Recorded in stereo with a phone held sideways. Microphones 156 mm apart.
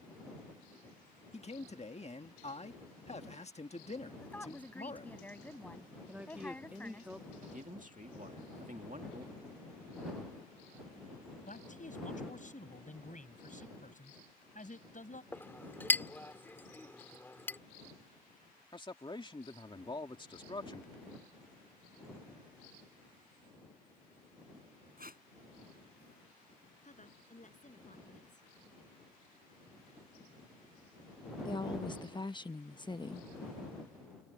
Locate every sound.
1.3 s a man speaking: 45° left (ahead or behind)
4.2 s a woman speaking: 10° left (ahead or behind)
6.1 s a woman speaking: 10° right (ahead or behind)
7.4 s a man speaking: 60° right (ahead or behind)
11.5 s a man speaking: 55° left (ahead or behind)
15.3 s a clink: 15° left (ahead or behind)
18.7 s a man speaking: 30° left (ahead or behind)
25.0 s tape being pulled: 75° right (ahead or behind)
26.8 s a woman speaking: 55° left (ahead or behind)
31.4 s a woman speaking: 30° left (ahead or behind)